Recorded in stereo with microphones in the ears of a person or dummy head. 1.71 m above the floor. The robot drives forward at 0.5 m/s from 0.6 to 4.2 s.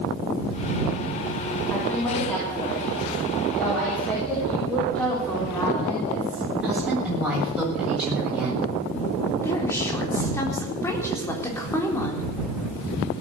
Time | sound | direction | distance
1.7 | a woman speaking | 15° left (ahead or behind) | 3.5 m
6.6 | a woman speaking | centre (ahead or behind) | 8.5 m
9.4 | a woman speaking | 20° left (ahead or behind) | 4 m